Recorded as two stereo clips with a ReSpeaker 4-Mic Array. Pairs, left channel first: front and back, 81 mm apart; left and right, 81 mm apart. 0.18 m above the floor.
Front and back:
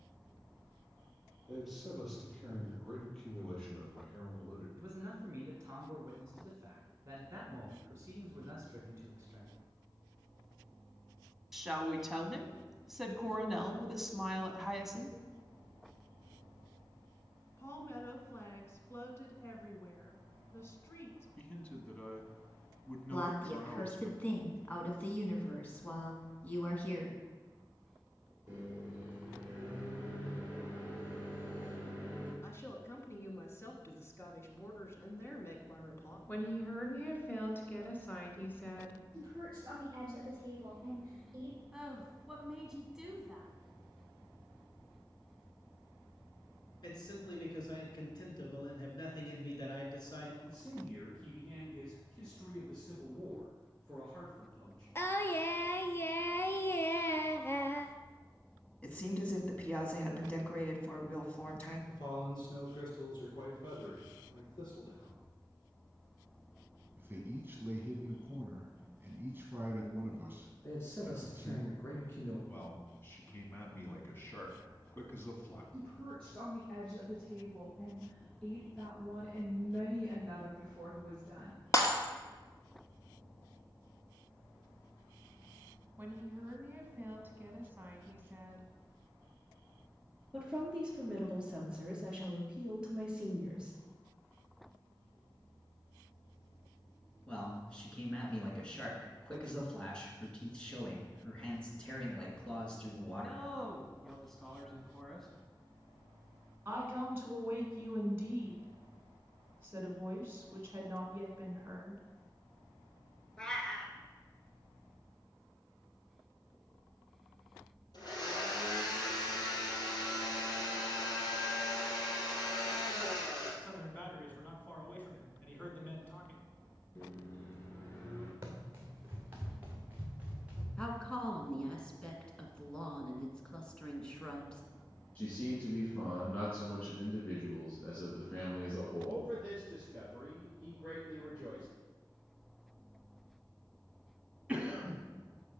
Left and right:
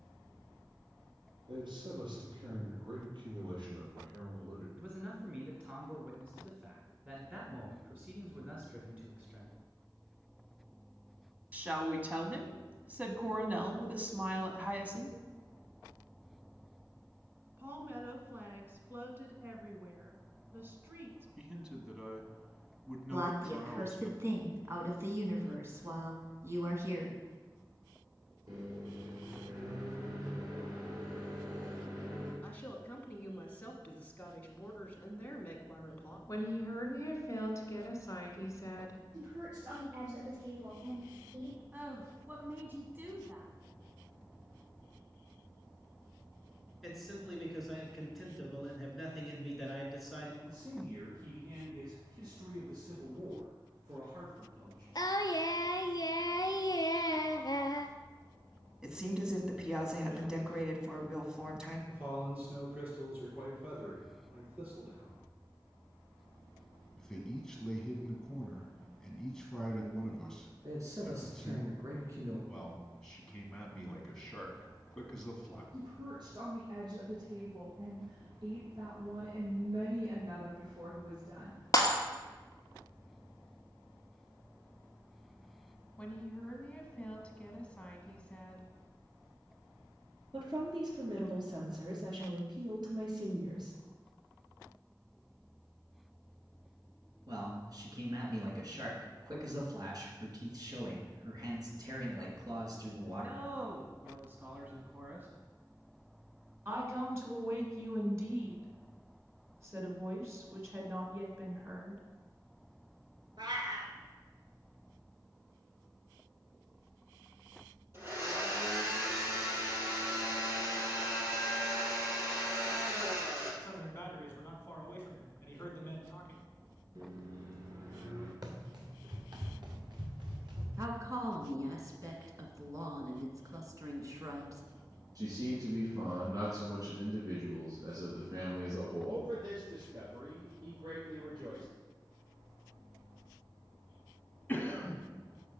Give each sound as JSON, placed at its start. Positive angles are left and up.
{"t": 1.5, "sound": "a man speaking", "azimuth_deg": -95, "distance_m": 3.5}
{"t": 4.7, "sound": "a man speaking", "azimuth_deg": -145, "distance_m": 1.3}
{"t": 11.5, "sound": "a woman speaking", "azimuth_deg": -100, "distance_m": 1.1}
{"t": 17.6, "sound": "a woman speaking", "azimuth_deg": -40, "distance_m": 1.3}
{"t": 21.4, "sound": "a man speaking", "azimuth_deg": -30, "distance_m": 1.1}
{"t": 23.1, "sound": "a woman speaking", "azimuth_deg": -55, "distance_m": 1.7}
{"t": 28.5, "sound": "a microwave", "azimuth_deg": -115, "distance_m": 3.0}
{"t": 32.4, "sound": "a woman speaking", "azimuth_deg": 35, "distance_m": 1.4}
{"t": 36.3, "sound": "a woman speaking", "azimuth_deg": 55, "distance_m": 1.7}
{"t": 39.1, "sound": "a woman speaking", "azimuth_deg": -125, "distance_m": 3.0}
{"t": 41.7, "sound": "a woman speaking", "azimuth_deg": -110, "distance_m": 1.2}
{"t": 46.8, "sound": "a man speaking", "azimuth_deg": 0, "distance_m": 2.5}
{"t": 50.4, "sound": "a man speaking", "azimuth_deg": -80, "distance_m": 2.5}
{"t": 55.0, "sound": "singing", "azimuth_deg": 60, "distance_m": 0.6}
{"t": 58.8, "sound": "a woman speaking", "azimuth_deg": -25, "distance_m": 1.4}
{"t": 61.9, "sound": "a man speaking", "azimuth_deg": -20, "distance_m": 3.5}
{"t": 67.0, "sound": "a man speaking", "azimuth_deg": 165, "distance_m": 1.8}
{"t": 70.6, "sound": "a man speaking", "azimuth_deg": -55, "distance_m": 2.5}
{"t": 72.5, "sound": "a man speaking", "azimuth_deg": 15, "distance_m": 1.4}
{"t": 75.7, "sound": "a woman speaking", "azimuth_deg": -75, "distance_m": 2.5}
{"t": 81.7, "sound": "breaking glass", "azimuth_deg": 45, "distance_m": 1.4}
{"t": 86.0, "sound": "a woman speaking", "azimuth_deg": 150, "distance_m": 1.3}
{"t": 90.3, "sound": "a woman speaking", "azimuth_deg": -100, "distance_m": 3.5}
{"t": 97.3, "sound": "a man speaking", "azimuth_deg": -75, "distance_m": 2.5}
{"t": 103.2, "sound": "a man speaking", "azimuth_deg": -80, "distance_m": 1.1}
{"t": 106.7, "sound": "a woman speaking", "azimuth_deg": -130, "distance_m": 2.5}
{"t": 113.4, "sound": "a cat meowing", "azimuth_deg": -80, "distance_m": 1.2}
{"t": 117.9, "sound": "a blender", "azimuth_deg": -30, "distance_m": 2.5}
{"t": 123.6, "sound": "a man speaking", "azimuth_deg": 50, "distance_m": 2.0}
{"t": 127.0, "sound": "a microwave", "azimuth_deg": -55, "distance_m": 2.5}
{"t": 128.4, "sound": "running footsteps", "azimuth_deg": -125, "distance_m": 2.5}
{"t": 130.8, "sound": "a woman speaking", "azimuth_deg": -75, "distance_m": 1.6}
{"t": 135.2, "sound": "a man speaking", "azimuth_deg": -70, "distance_m": 2.5}
{"t": 139.0, "sound": "a man speaking", "azimuth_deg": -95, "distance_m": 3.5}
{"t": 144.5, "sound": "a cough", "azimuth_deg": 125, "distance_m": 1.3}